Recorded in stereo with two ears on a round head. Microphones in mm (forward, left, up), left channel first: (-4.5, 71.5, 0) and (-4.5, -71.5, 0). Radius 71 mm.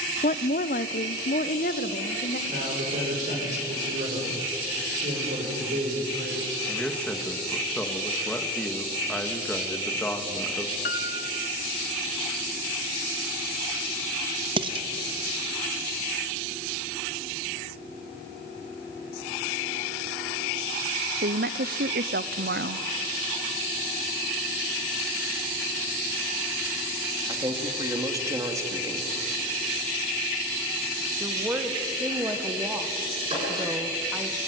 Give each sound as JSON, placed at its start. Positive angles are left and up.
{"t": 0.2, "sound": "a woman speaking", "side_deg": 45, "distance_m": 0.5}
{"t": 2.5, "sound": "a man speaking", "side_deg": -45, "distance_m": 7.0}
{"t": 6.7, "sound": "a man speaking", "side_deg": 10, "distance_m": 1.6}
{"t": 10.8, "sound": "a piano", "side_deg": 55, "distance_m": 1.5}
{"t": 14.6, "sound": "dishes clattering", "side_deg": -30, "distance_m": 1.1}
{"t": 21.2, "sound": "a woman speaking", "side_deg": -60, "distance_m": 0.7}
{"t": 27.3, "sound": "a man speaking", "side_deg": -20, "distance_m": 2.0}
{"t": 31.2, "sound": "a woman speaking", "side_deg": -10, "distance_m": 1.5}
{"t": 33.3, "sound": "a thud", "side_deg": -35, "distance_m": 8.5}